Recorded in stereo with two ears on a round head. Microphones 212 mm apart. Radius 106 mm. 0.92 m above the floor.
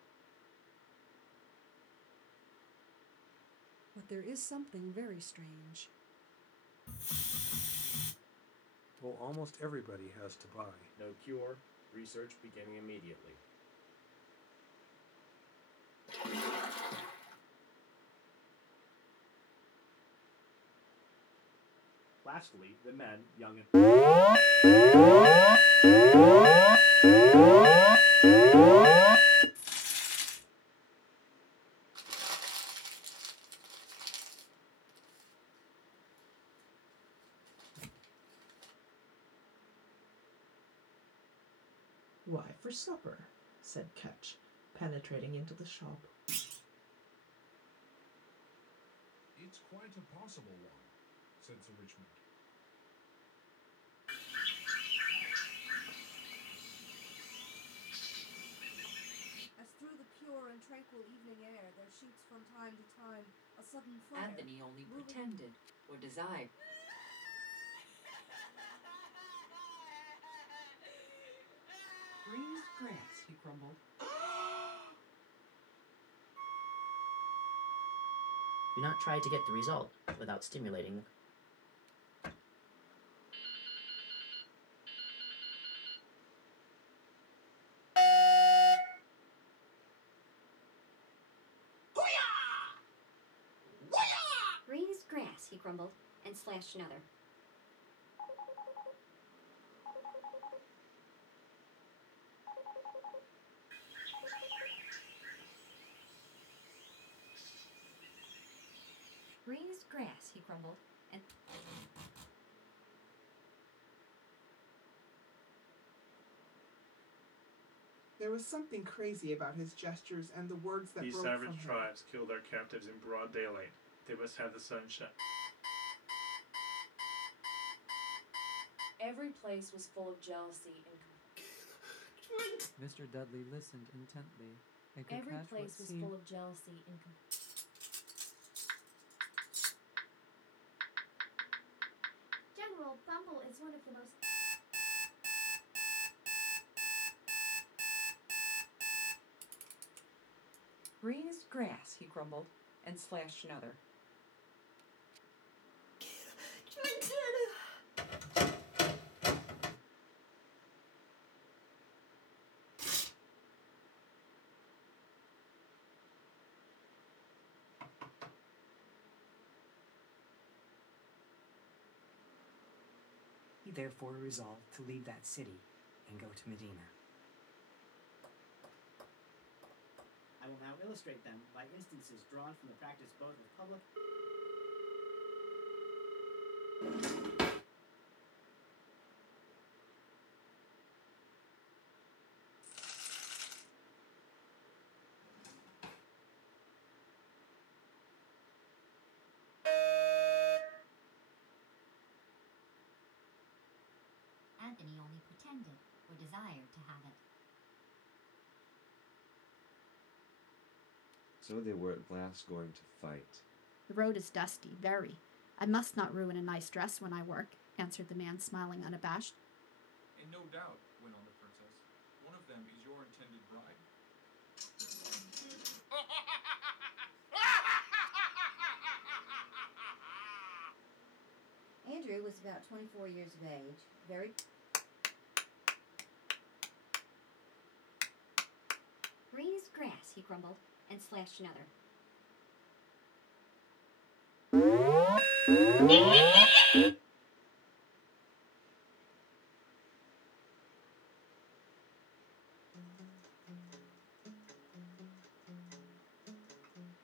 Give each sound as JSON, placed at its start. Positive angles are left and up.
{"t": 4.0, "sound": "a woman speaking", "side_deg": -35, "distance_m": 0.6}
{"t": 6.9, "sound": "a hiss", "side_deg": 30, "distance_m": 1.5}
{"t": 9.0, "sound": "a man speaking", "side_deg": 10, "distance_m": 0.6}
{"t": 11.0, "sound": "a man speaking", "side_deg": 50, "distance_m": 1.9}
{"t": 16.1, "sound": "a splash", "side_deg": 20, "distance_m": 1.1}
{"t": 22.2, "sound": "a man speaking", "side_deg": 10, "distance_m": 0.8}
{"t": 23.7, "sound": "an alarm", "side_deg": 5, "distance_m": 0.6}
{"t": 29.6, "sound": "crumpling", "side_deg": 55, "distance_m": 1.6}
{"t": 31.9, "sound": "crumpling", "side_deg": -20, "distance_m": 0.9}
{"t": 37.8, "sound": "tearing paper", "side_deg": -35, "distance_m": 0.6}
{"t": 42.3, "sound": "a woman speaking", "side_deg": -55, "distance_m": 0.8}
{"t": 46.3, "sound": "a clunk", "side_deg": -70, "distance_m": 0.7}
{"t": 49.4, "sound": "a man speaking", "side_deg": 40, "distance_m": 2.0}
{"t": 54.1, "sound": "a bird", "side_deg": 70, "distance_m": 1.8}
{"t": 59.6, "sound": "a woman speaking", "side_deg": 60, "distance_m": 1.1}
{"t": 64.1, "sound": "a woman speaking", "side_deg": -35, "distance_m": 2.5}
{"t": 66.5, "sound": "crying", "side_deg": 35, "distance_m": 2.0}
{"t": 72.2, "sound": "a woman speaking", "side_deg": -35, "distance_m": 3.0}
{"t": 74.0, "sound": "a gasp", "side_deg": -65, "distance_m": 1.8}
{"t": 76.4, "sound": "a flute", "side_deg": -30, "distance_m": 0.9}
{"t": 78.8, "sound": "a man speaking", "side_deg": 15, "distance_m": 1.0}
{"t": 80.1, "sound": "a drawer", "side_deg": 45, "distance_m": 1.5}
{"t": 83.3, "sound": "dripping", "side_deg": -20, "distance_m": 1.8}
{"t": 88.0, "sound": "an alarm", "side_deg": 70, "distance_m": 1.2}
{"t": 92.0, "sound": "a shout", "side_deg": -55, "distance_m": 2.5}
{"t": 94.7, "sound": "a woman speaking", "side_deg": -45, "distance_m": 2.5}
{"t": 98.2, "sound": "a phone ringing", "side_deg": 75, "distance_m": 1.1}
{"t": 103.7, "sound": "a bird", "side_deg": -15, "distance_m": 1.4}
{"t": 109.5, "sound": "a woman speaking", "side_deg": -65, "distance_m": 1.2}
{"t": 111.3, "sound": "tape being pulled", "side_deg": -50, "distance_m": 2.5}
{"t": 118.2, "sound": "a woman speaking", "side_deg": -25, "distance_m": 2.5}
{"t": 121.0, "sound": "a man speaking", "side_deg": -60, "distance_m": 2.0}
{"t": 125.2, "sound": "an alarm clock", "side_deg": 40, "distance_m": 1.9}
{"t": 129.0, "sound": "a woman speaking", "side_deg": -30, "distance_m": 2.5}
{"t": 131.4, "sound": "a sneeze", "side_deg": 55, "distance_m": 1.9}
{"t": 132.8, "sound": "a man speaking", "side_deg": 10, "distance_m": 0.5}
{"t": 135.1, "sound": "a woman speaking", "side_deg": 30, "distance_m": 0.9}
{"t": 137.3, "sound": "cutlery clinking", "side_deg": -20, "distance_m": 1.3}
{"t": 138.7, "sound": "typing on a keyboard", "side_deg": -65, "distance_m": 1.6}
{"t": 142.6, "sound": "a woman speaking", "side_deg": -45, "distance_m": 1.5}
{"t": 144.2, "sound": "an alarm clock", "side_deg": -35, "distance_m": 1.9}
{"t": 149.4, "sound": "a camera shutter", "side_deg": -70, "distance_m": 1.1}
{"t": 151.0, "sound": "a woman speaking", "side_deg": 10, "distance_m": 1.1}
{"t": 156.0, "sound": "a sneeze", "side_deg": -5, "distance_m": 1.0}
{"t": 158.0, "sound": "a rattle", "side_deg": 20, "distance_m": 1.1}
{"t": 162.8, "sound": "tearing paper", "side_deg": -55, "distance_m": 2.5}
{"t": 167.8, "sound": "knocking", "side_deg": -60, "distance_m": 2.0}
{"t": 173.7, "sound": "a man speaking", "side_deg": -5, "distance_m": 1.1}
{"t": 178.2, "sound": "tapping", "side_deg": -60, "distance_m": 2.5}
{"t": 180.4, "sound": "a man speaking", "side_deg": 50, "distance_m": 1.6}
{"t": 184.0, "sound": "a ringtone", "side_deg": -75, "distance_m": 0.7}
{"t": 186.8, "sound": "a drawer", "side_deg": -5, "distance_m": 0.8}
{"t": 192.6, "sound": "crumpling", "side_deg": 60, "distance_m": 1.5}
{"t": 195.2, "sound": "a drawer", "side_deg": 75, "distance_m": 1.3}
{"t": 199.7, "sound": "an alarm", "side_deg": -55, "distance_m": 2.5}
{"t": 204.6, "sound": "a woman speaking", "side_deg": -25, "distance_m": 3.0}
{"t": 211.4, "sound": "a man speaking", "side_deg": 35, "distance_m": 0.5}
{"t": 213.9, "sound": "a woman speaking", "side_deg": 55, "distance_m": 0.5}
{"t": 220.2, "sound": "a man speaking", "side_deg": -60, "distance_m": 1.4}
{"t": 224.6, "sound": "a dropped coin", "side_deg": 40, "distance_m": 1.0}
{"t": 225.9, "sound": "laughter", "side_deg": 60, "distance_m": 0.5}
{"t": 231.8, "sound": "a woman speaking", "side_deg": -50, "distance_m": 1.2}
{"t": 234.4, "sound": "a clap", "side_deg": 55, "distance_m": 0.7}
{"t": 239.3, "sound": "a woman speaking", "side_deg": 70, "distance_m": 1.1}
{"t": 244.5, "sound": "an alarm", "side_deg": 5, "distance_m": 0.8}
{"t": 245.9, "sound": "laughter", "side_deg": 25, "distance_m": 0.9}
{"t": 252.7, "sound": "a guitar", "side_deg": -10, "distance_m": 1.5}